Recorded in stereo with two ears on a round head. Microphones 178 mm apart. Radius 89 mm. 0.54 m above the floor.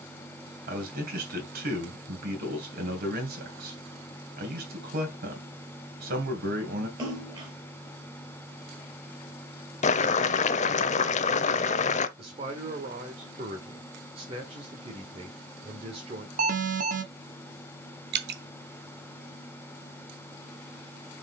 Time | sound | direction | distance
0.7 | a man speaking | 50° right (ahead or behind) | 3 m
7.0 | a splash | 20° right (ahead or behind) | 3.5 m
9.8 | boiling | 35° left (ahead or behind) | 0.6 m
12.2 | a man speaking | 30° right (ahead or behind) | 1.5 m
16.4 | an alarm | 40° right (ahead or behind) | 1.2 m
18.1 | dripping | 55° right (ahead or behind) | 1.0 m